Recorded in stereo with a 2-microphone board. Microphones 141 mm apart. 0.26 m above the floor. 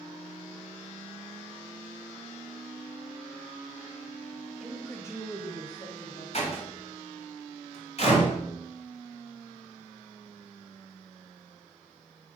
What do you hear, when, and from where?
4.6 s a woman speaking: 5° right (ahead or behind), 0.9 m; by 6.2 s 60° left (ahead or behind), 1.7 m
6.3 s a door slam: 45° left (ahead or behind), 2 m